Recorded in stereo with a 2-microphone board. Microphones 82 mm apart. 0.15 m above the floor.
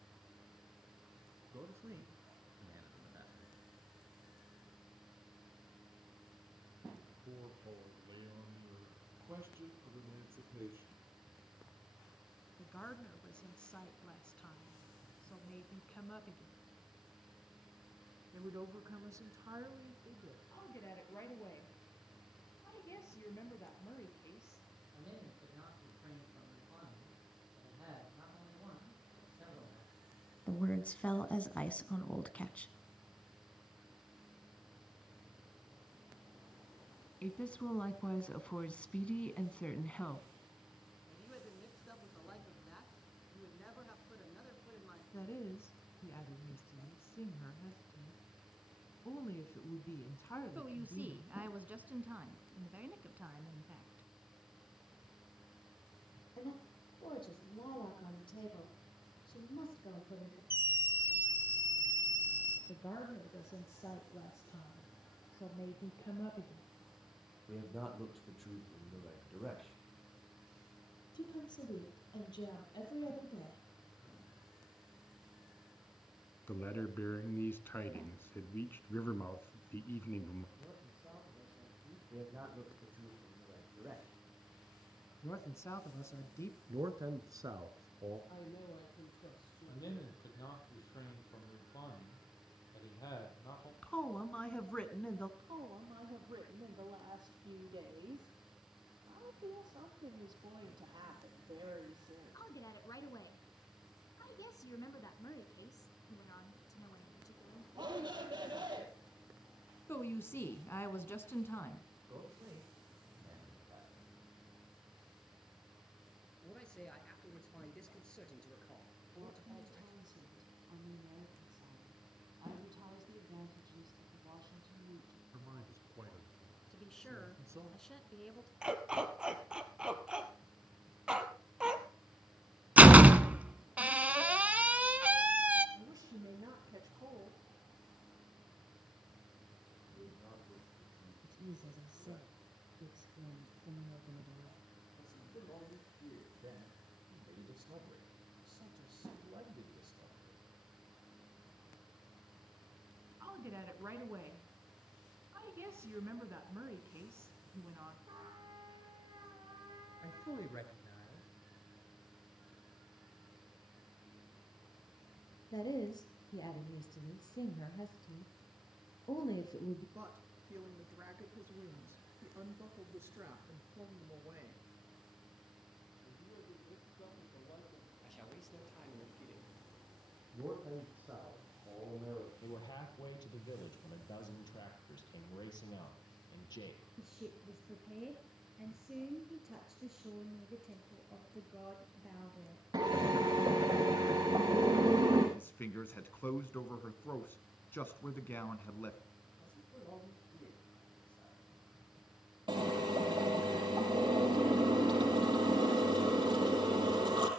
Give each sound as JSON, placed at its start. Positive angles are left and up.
{"t": 1.5, "sound": "a man speaking", "side_deg": -35, "distance_m": 1.9}
{"t": 7.1, "sound": "a man speaking", "side_deg": -65, "distance_m": 4.0}
{"t": 9.1, "sound": "a man speaking", "side_deg": -30, "distance_m": 4.0}
{"t": 12.6, "sound": "a woman speaking", "side_deg": 10, "distance_m": 1.4}
{"t": 18.3, "sound": "a woman speaking", "side_deg": -40, "distance_m": 1.3}
{"t": 20.5, "sound": "a woman speaking", "side_deg": 35, "distance_m": 3.5}
{"t": 24.9, "sound": "a man speaking", "side_deg": -15, "distance_m": 6.0}
{"t": 30.5, "sound": "a woman speaking", "side_deg": 15, "distance_m": 1.0}
{"t": 37.2, "sound": "a woman speaking", "side_deg": 15, "distance_m": 1.1}
{"t": 41.1, "sound": "a man speaking", "side_deg": 5, "distance_m": 1.9}
{"t": 45.1, "sound": "a woman speaking", "side_deg": 30, "distance_m": 1.5}
{"t": 50.5, "sound": "a woman speaking", "side_deg": -20, "distance_m": 1.4}
{"t": 56.4, "sound": "a woman speaking", "side_deg": 75, "distance_m": 6.5}
{"t": 60.5, "sound": "a scream", "side_deg": -30, "distance_m": 1.5}
{"t": 62.7, "sound": "a woman speaking", "side_deg": 35, "distance_m": 3.0}
{"t": 67.5, "sound": "a man speaking", "side_deg": 0, "distance_m": 4.5}
{"t": 71.1, "sound": "a woman speaking", "side_deg": 65, "distance_m": 4.0}
{"t": 76.5, "sound": "a man speaking", "side_deg": 25, "distance_m": 1.4}
{"t": 80.6, "sound": "a man speaking", "side_deg": -15, "distance_m": 4.5}
{"t": 82.1, "sound": "a man speaking", "side_deg": -20, "distance_m": 6.5}
{"t": 85.2, "sound": "a man speaking", "side_deg": 35, "distance_m": 1.4}
{"t": 86.7, "sound": "a man speaking", "side_deg": -50, "distance_m": 1.6}
{"t": 88.3, "sound": "a woman speaking", "side_deg": 75, "distance_m": 7.0}
{"t": 89.7, "sound": "a man speaking", "side_deg": 50, "distance_m": 4.0}
{"t": 93.8, "sound": "a woman speaking", "side_deg": 15, "distance_m": 1.4}
{"t": 95.4, "sound": "a woman speaking", "side_deg": -70, "distance_m": 5.0}
{"t": 102.3, "sound": "a woman speaking", "side_deg": 45, "distance_m": 1.6}
{"t": 107.8, "sound": "a shout", "side_deg": -65, "distance_m": 4.5}
{"t": 109.9, "sound": "a woman speaking", "side_deg": 30, "distance_m": 1.6}
{"t": 112.1, "sound": "a man speaking", "side_deg": -40, "distance_m": 8.0}
{"t": 116.4, "sound": "a man speaking", "side_deg": 10, "distance_m": 2.5}
{"t": 119.2, "sound": "a woman speaking", "side_deg": -55, "distance_m": 4.5}
{"t": 125.3, "sound": "a man speaking", "side_deg": -35, "distance_m": 2.5}
{"t": 126.7, "sound": "a woman speaking", "side_deg": 5, "distance_m": 1.5}
{"t": 128.6, "sound": "a dog barking", "side_deg": -10, "distance_m": 1.6}
{"t": 132.8, "sound": "a door slam", "side_deg": -20, "distance_m": 0.9}
{"t": 135.8, "sound": "a woman speaking", "side_deg": -45, "distance_m": 4.0}
{"t": 139.9, "sound": "a man speaking", "side_deg": 15, "distance_m": 7.5}
{"t": 141.2, "sound": "a woman speaking", "side_deg": -60, "distance_m": 2.0}
{"t": 145.0, "sound": "a man speaking", "side_deg": 55, "distance_m": 9.5}
{"t": 146.4, "sound": "a man speaking", "side_deg": -65, "distance_m": 5.0}
{"t": 153.2, "sound": "a woman speaking", "side_deg": -30, "distance_m": 2.0}
{"t": 158.1, "sound": "a trumpet", "side_deg": -65, "distance_m": 5.5}
{"t": 160.0, "sound": "a man speaking", "side_deg": 40, "distance_m": 3.0}
{"t": 165.5, "sound": "a woman speaking", "side_deg": 55, "distance_m": 2.5}
{"t": 169.9, "sound": "a woman speaking", "side_deg": -30, "distance_m": 1.9}
{"t": 176.0, "sound": "a man speaking", "side_deg": 70, "distance_m": 4.0}
{"t": 178.0, "sound": "a man speaking", "side_deg": 5, "distance_m": 3.5}
{"t": 180.3, "sound": "a man speaking", "side_deg": -20, "distance_m": 6.5}
{"t": 182.4, "sound": "a man speaking", "side_deg": 60, "distance_m": 4.0}
{"t": 187.0, "sound": "a woman speaking", "side_deg": -5, "distance_m": 2.5}
{"t": 192.7, "sound": "a drill", "side_deg": -60, "distance_m": 6.0}
{"t": 195.3, "sound": "a man speaking", "side_deg": 25, "distance_m": 1.2}
{"t": 199.4, "sound": "a man speaking", "side_deg": 15, "distance_m": 8.5}
{"t": 202.5, "sound": "a drill", "side_deg": -70, "distance_m": 5.5}